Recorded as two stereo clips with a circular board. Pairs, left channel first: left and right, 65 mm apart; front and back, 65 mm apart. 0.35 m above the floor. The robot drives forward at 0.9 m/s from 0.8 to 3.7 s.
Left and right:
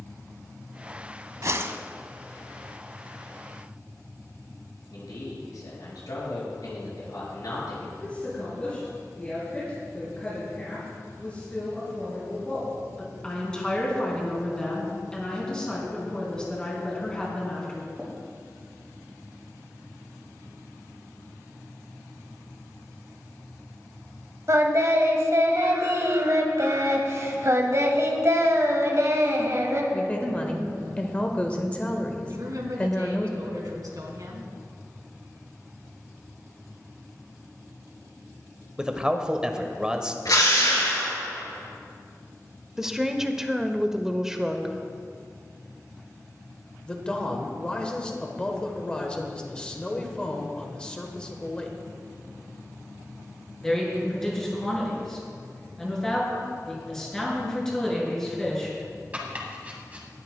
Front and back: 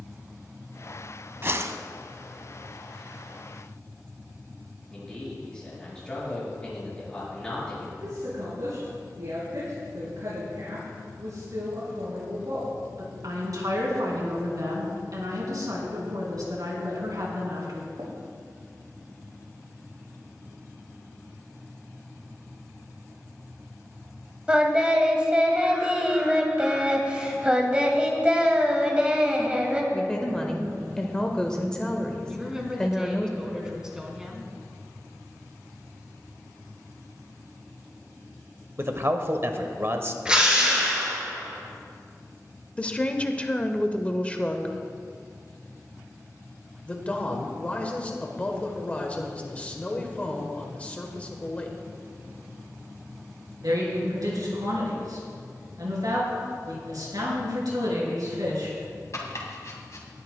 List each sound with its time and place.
1.4 s a whoosh: 125° right, 0.6 m; by 1.8 s 145° right, 0.8 m
4.9 s a man speaking: 75° left, 6 m
8.0 s a woman speaking: 160° left, 4 m
13.0 s a woman speaking: 165° left, 3.5 m
18.0 s tapping: straight behind, 4 m
24.5 s singing: 110° right, 1.6 m
29.9 s a woman speaking: 60° left, 1.1 m
32.3 s a woman speaking: 100° right, 2.5 m
38.8 s a man speaking: 160° right, 1.0 m
40.2 s a drill: 105° left, 4 m
42.8 s a woman speaking: 25° right, 0.9 m
46.9 s a man speaking: 35° left, 1.5 m
53.6 s a man speaking: 170° left, 4.5 m
59.1 s chopping: 25° right, 2.5 m